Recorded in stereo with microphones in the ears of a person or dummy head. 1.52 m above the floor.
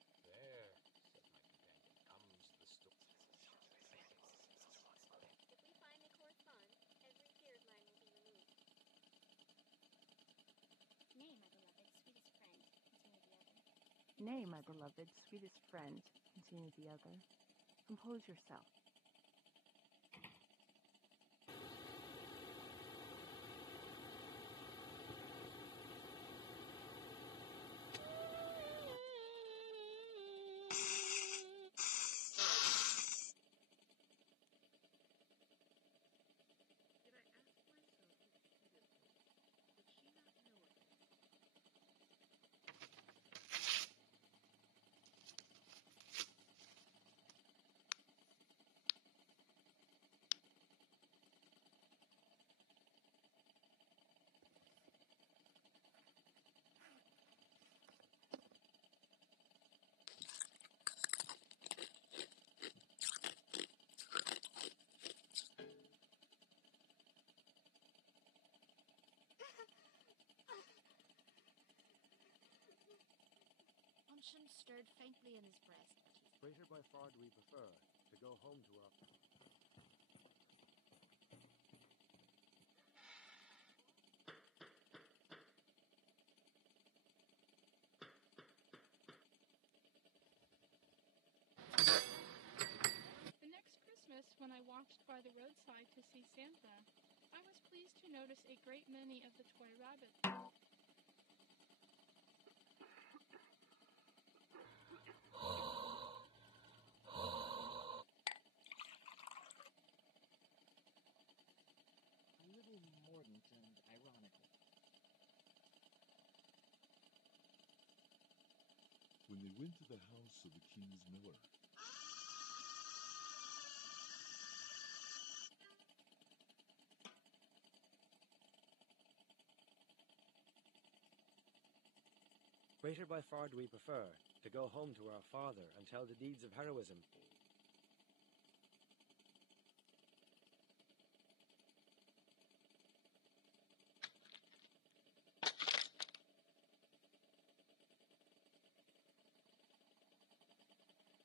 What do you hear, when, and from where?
0.2 s a man speaking: 20° right (ahead or behind)
3.0 s whispering: 40° right (ahead or behind)
5.5 s a woman speaking: 5° left (ahead or behind)
11.1 s a woman speaking: 40° left (ahead or behind)
14.2 s a woman speaking: 10° right (ahead or behind)
20.1 s a door slam: 5° left (ahead or behind)
21.5 s a hiss: 20° left (ahead or behind)
28.0 s singing: 30° right (ahead or behind)
30.7 s breaking glass: 40° left (ahead or behind)
32.3 s a drill: 85° left
37.0 s a woman speaking: centre (ahead or behind)
42.7 s tearing paper: 70° right (ahead or behind)
47.9 s a crack: 85° left
54.4 s a zipper: 55° right (ahead or behind)
60.1 s chewing: 50° left (ahead or behind)
65.6 s a piano: 60° left (ahead or behind)
69.4 s a gasp: 55° left (ahead or behind)
74.1 s a woman speaking: 65° right (ahead or behind)
76.4 s a man speaking: 65° left (ahead or behind)
79.0 s running footsteps: 25° left (ahead or behind); by 82.7 s 35° left (ahead or behind)
82.8 s a bird: 5° right (ahead or behind)
84.3 s hammering: centre (ahead or behind)
90.2 s writing: 85° left
91.6 s a bell: 70° right (ahead or behind)
93.4 s a woman speaking: 50° right (ahead or behind)
100.2 s a snare drum: 10° left (ahead or behind)
102.5 s a cough: 75° right (ahead or behind)
104.7 s breathing: 30° right (ahead or behind)
108.3 s a clink: 30° left (ahead or behind)
112.4 s a man speaking: 40° left (ahead or behind)
119.3 s a man speaking: 40° left (ahead or behind)
121.8 s a scream: 85° left
125.6 s a violin: 75° right (ahead or behind)
127.0 s a snare drum: 85° left
132.8 s a man speaking: 40° right (ahead or behind)
137.1 s a piano: 30° left (ahead or behind)
144.0 s crushing: 25° left (ahead or behind)